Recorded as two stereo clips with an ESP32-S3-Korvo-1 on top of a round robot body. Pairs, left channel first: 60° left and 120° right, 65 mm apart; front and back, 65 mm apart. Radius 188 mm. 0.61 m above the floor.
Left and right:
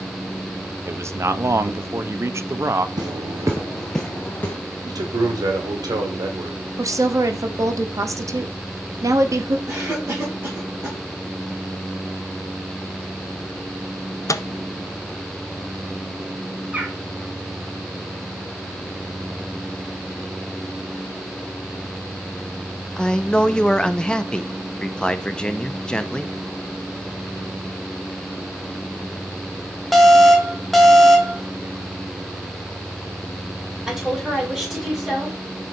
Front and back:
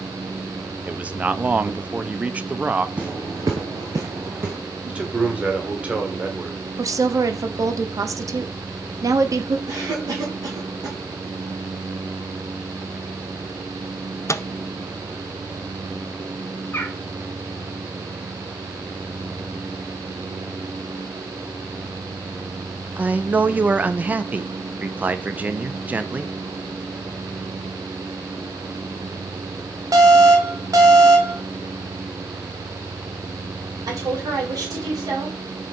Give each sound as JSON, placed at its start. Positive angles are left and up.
{"t": 0.9, "sound": "a man speaking", "azimuth_deg": -120, "distance_m": 0.9}
{"t": 3.0, "sound": "footsteps", "azimuth_deg": -110, "distance_m": 1.0}
{"t": 4.8, "sound": "a man speaking", "azimuth_deg": -110, "distance_m": 2.0}
{"t": 6.8, "sound": "a woman speaking", "azimuth_deg": -150, "distance_m": 1.2}
{"t": 9.7, "sound": "a cough", "azimuth_deg": -165, "distance_m": 4.0}
{"t": 14.3, "sound": "a microwave", "azimuth_deg": 35, "distance_m": 0.6}
{"t": 16.7, "sound": "a bird", "azimuth_deg": -55, "distance_m": 1.6}
{"t": 23.0, "sound": "a man speaking", "azimuth_deg": 130, "distance_m": 1.0}
{"t": 29.9, "sound": "an alarm", "azimuth_deg": 150, "distance_m": 1.8}
{"t": 33.9, "sound": "a woman speaking", "azimuth_deg": 160, "distance_m": 3.0}